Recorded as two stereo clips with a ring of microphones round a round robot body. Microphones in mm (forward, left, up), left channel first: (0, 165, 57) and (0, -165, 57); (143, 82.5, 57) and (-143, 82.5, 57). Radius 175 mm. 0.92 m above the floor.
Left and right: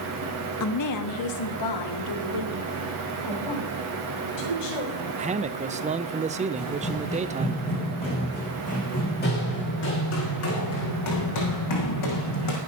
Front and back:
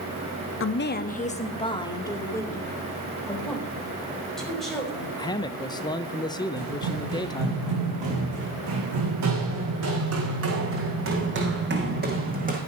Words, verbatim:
A man hastened by and gave liberty. A woman, two children. A hammock was slung from the ceiling, which in the daytime.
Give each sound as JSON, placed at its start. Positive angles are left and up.
{"t": 0.6, "sound": "a woman speaking", "azimuth_deg": 45, "distance_m": 1.1}
{"t": 5.2, "sound": "a man speaking", "azimuth_deg": -55, "distance_m": 0.6}
{"t": 6.6, "sound": "running footsteps", "azimuth_deg": 175, "distance_m": 4.5}